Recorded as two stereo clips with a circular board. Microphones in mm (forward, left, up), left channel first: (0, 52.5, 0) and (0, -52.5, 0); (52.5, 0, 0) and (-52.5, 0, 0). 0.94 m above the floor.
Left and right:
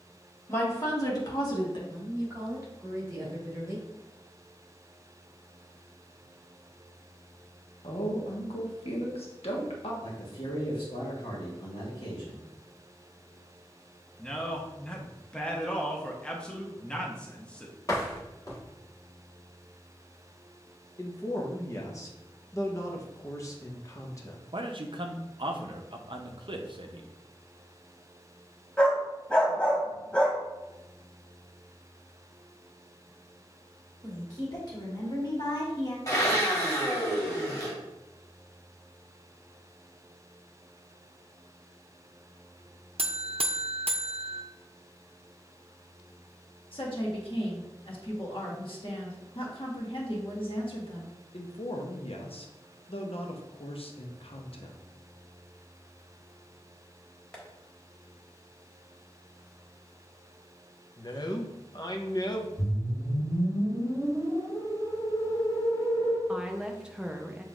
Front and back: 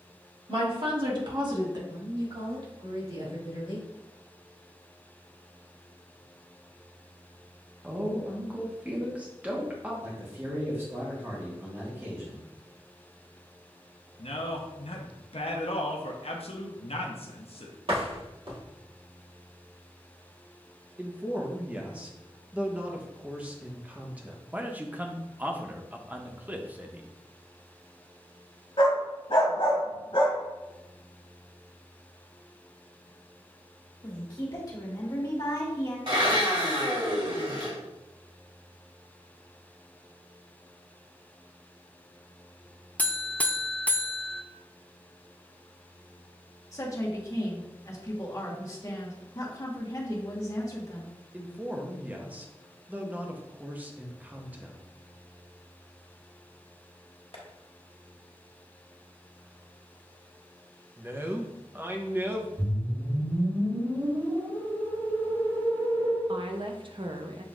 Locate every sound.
0.5 s a woman speaking: 150° left, 1.8 m; by 1.8 s 130° left, 1.3 m
1.9 s a woman speaking: 150° right, 2 m
7.8 s a woman speaking: 105° left, 1.2 m
10.0 s a man speaking: 120° left, 1.4 m
14.2 s a man speaking: 10° left, 0.8 m
17.9 s a door slam: 150° left, 1.4 m
21.0 s a man speaking: 115° left, 0.8 m
24.5 s a man speaking: 110° right, 0.6 m
28.8 s a dog barking: 10° left, 1.2 m
34.0 s a woman speaking: 45° left, 1.7 m
36.1 s a blender: 150° left, 2.5 m
43.0 s a buzzer: 75° right, 0.6 m
46.7 s a woman speaking: 60° left, 1.3 m
51.3 s a man speaking: 105° left, 0.7 m
57.3 s tapping: 10° left, 1.2 m
61.0 s a man speaking: 120° left, 0.7 m
62.6 s a whoosh: 145° left, 2.5 m
66.3 s a woman speaking: 170° right, 0.6 m